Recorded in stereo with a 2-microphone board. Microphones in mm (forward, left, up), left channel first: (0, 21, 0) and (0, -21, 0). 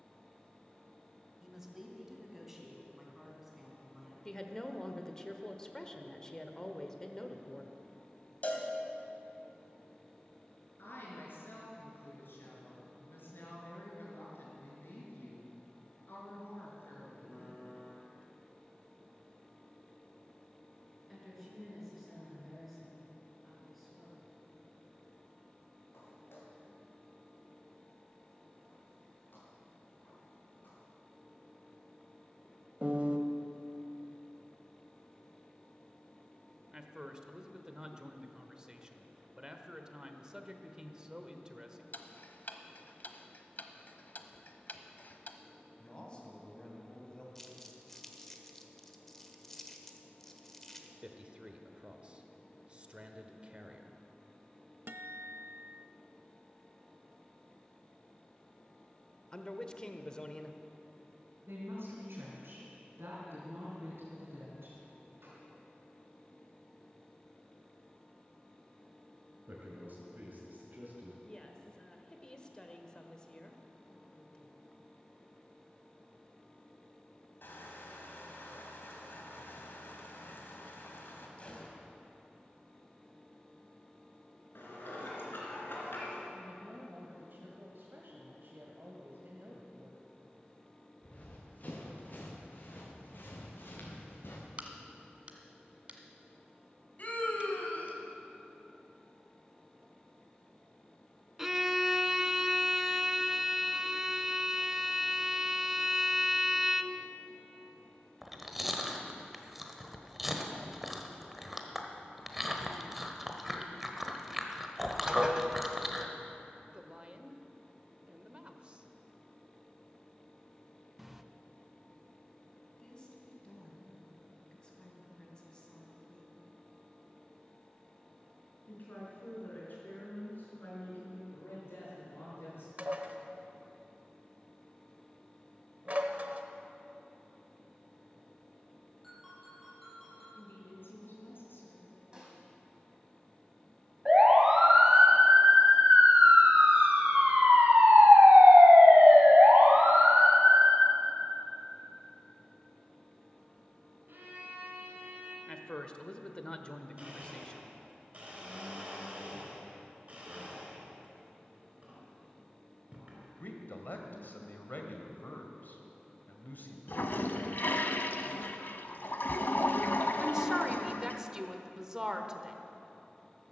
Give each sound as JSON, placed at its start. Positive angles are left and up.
{"t": 1.4, "sound": "a woman speaking", "side_deg": -10, "distance_m": 2.0}
{"t": 4.2, "sound": "a woman speaking", "side_deg": 15, "distance_m": 1.2}
{"t": 8.4, "sound": "a cowbell", "side_deg": 40, "distance_m": 2.5}
{"t": 10.8, "sound": "a woman speaking", "side_deg": 60, "distance_m": 4.5}
{"t": 17.3, "sound": "typing on a keyboard", "side_deg": 35, "distance_m": 5.0}
{"t": 21.1, "sound": "a woman speaking", "side_deg": 0, "distance_m": 6.0}
{"t": 25.9, "sound": "footsteps", "side_deg": 75, "distance_m": 6.0}
{"t": 32.8, "sound": "a piano", "side_deg": -40, "distance_m": 1.1}
{"t": 36.7, "sound": "a man speaking", "side_deg": -20, "distance_m": 1.1}
{"t": 41.9, "sound": "ticking", "side_deg": 50, "distance_m": 1.0}
{"t": 45.8, "sound": "a man speaking", "side_deg": 25, "distance_m": 3.0}
{"t": 47.4, "sound": "crumpling", "side_deg": 10, "distance_m": 1.3}
{"t": 51.0, "sound": "a man speaking", "side_deg": -30, "distance_m": 1.1}
{"t": 54.9, "sound": "a guitar", "side_deg": -70, "distance_m": 0.5}
{"t": 59.3, "sound": "a man speaking", "side_deg": 20, "distance_m": 0.9}
{"t": 61.5, "sound": "a woman speaking", "side_deg": -75, "distance_m": 4.0}
{"t": 65.2, "sound": "a gunshot", "side_deg": -70, "distance_m": 5.5}
{"t": 69.5, "sound": "a man speaking", "side_deg": -50, "distance_m": 2.0}
{"t": 71.2, "sound": "a woman speaking", "side_deg": 25, "distance_m": 1.3}
{"t": 77.4, "sound": "crushing", "side_deg": 65, "distance_m": 2.0}
{"t": 81.4, "sound": "a gunshot", "side_deg": 35, "distance_m": 2.0}
{"t": 84.5, "sound": "dishes clattering", "side_deg": 65, "distance_m": 3.0}
{"t": 86.3, "sound": "a woman speaking", "side_deg": -60, "distance_m": 1.8}
{"t": 91.0, "sound": "running footsteps", "side_deg": 40, "distance_m": 3.5}
{"t": 94.6, "sound": "a crack", "side_deg": -35, "distance_m": 1.4}
{"t": 97.0, "sound": "a scream", "side_deg": 40, "distance_m": 2.5}
{"t": 101.4, "sound": "a violin", "side_deg": -15, "distance_m": 0.7}
{"t": 108.2, "sound": "chewing", "side_deg": -5, "distance_m": 1.2}
{"t": 115.1, "sound": "dishes clattering", "side_deg": -20, "distance_m": 1.2}
{"t": 116.7, "sound": "a woman speaking", "side_deg": -30, "distance_m": 1.1}
{"t": 121.0, "sound": "a running tap", "side_deg": -5, "distance_m": 0.6}
{"t": 122.8, "sound": "a woman speaking", "side_deg": 25, "distance_m": 3.0}
{"t": 128.7, "sound": "a woman speaking", "side_deg": 50, "distance_m": 5.0}
{"t": 131.3, "sound": "a man speaking", "side_deg": 75, "distance_m": 7.0}
{"t": 132.8, "sound": "dishes clattering", "side_deg": -40, "distance_m": 1.0}
{"t": 139.0, "sound": "a ringtone", "side_deg": 5, "distance_m": 6.0}
{"t": 140.3, "sound": "a woman speaking", "side_deg": 65, "distance_m": 3.5}
{"t": 142.1, "sound": "a snare drum", "side_deg": -20, "distance_m": 4.5}
{"t": 144.1, "sound": "a siren", "side_deg": -15, "distance_m": 3.5}
{"t": 154.1, "sound": "a violin", "side_deg": -60, "distance_m": 3.5}
{"t": 155.5, "sound": "a man speaking", "side_deg": 25, "distance_m": 1.0}
{"t": 157.0, "sound": "a blender", "side_deg": -35, "distance_m": 4.0}
{"t": 163.4, "sound": "a man speaking", "side_deg": 55, "distance_m": 1.7}
{"t": 166.9, "sound": "a toilet flushing", "side_deg": 60, "distance_m": 0.8}
{"t": 170.2, "sound": "a woman speaking", "side_deg": -15, "distance_m": 1.0}